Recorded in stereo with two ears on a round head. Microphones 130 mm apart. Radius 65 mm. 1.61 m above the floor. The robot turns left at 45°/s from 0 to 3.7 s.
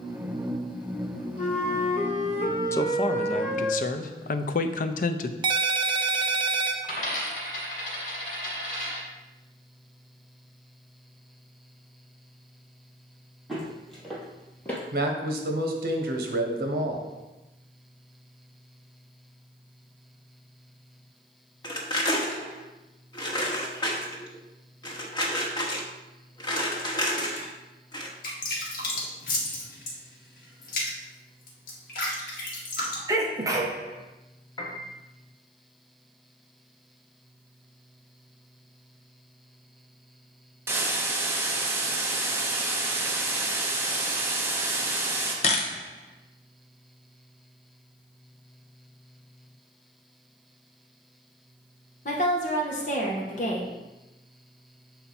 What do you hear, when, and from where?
1.4 s a flute: 105° left, 1.1 m; by 3.7 s straight ahead, 1.1 m
2.7 s a man speaking: 165° left, 0.6 m; by 5.3 s 120° left, 0.6 m
5.4 s a ringtone: 30° right (ahead or behind), 0.7 m
6.8 s a dropped coin: 60° left (ahead or behind), 2.5 m
13.5 s footsteps: centre (ahead or behind), 3 m; by 14.8 s 15° left (ahead or behind), 1.7 m
14.9 s a man speaking: 65° right (ahead or behind), 1.3 m
21.6 s cutlery clinking: 30° left (ahead or behind), 1.1 m
28.2 s dripping: 65° left (ahead or behind), 1.7 m
33.1 s a sneeze: 20° right (ahead or behind), 1.1 m
34.6 s a piano: 30° left (ahead or behind), 1.2 m
40.7 s a hiss: 15° right (ahead or behind), 1.1 m
45.4 s a camera shutter: 45° left (ahead or behind), 1.3 m
52.0 s a woman speaking: 50° left (ahead or behind), 1.7 m